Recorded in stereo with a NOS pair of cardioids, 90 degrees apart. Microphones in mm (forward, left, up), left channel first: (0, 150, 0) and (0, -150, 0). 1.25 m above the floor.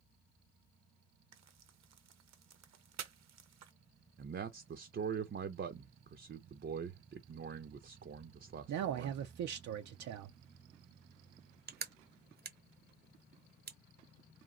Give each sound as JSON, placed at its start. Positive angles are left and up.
{"t": 1.3, "sound": "frying", "azimuth_deg": -60, "distance_m": 0.9}
{"t": 4.2, "sound": "a man speaking", "azimuth_deg": -40, "distance_m": 0.7}
{"t": 8.7, "sound": "a man speaking", "azimuth_deg": -65, "distance_m": 0.6}
{"t": 11.7, "sound": "crushing", "azimuth_deg": -35, "distance_m": 0.8}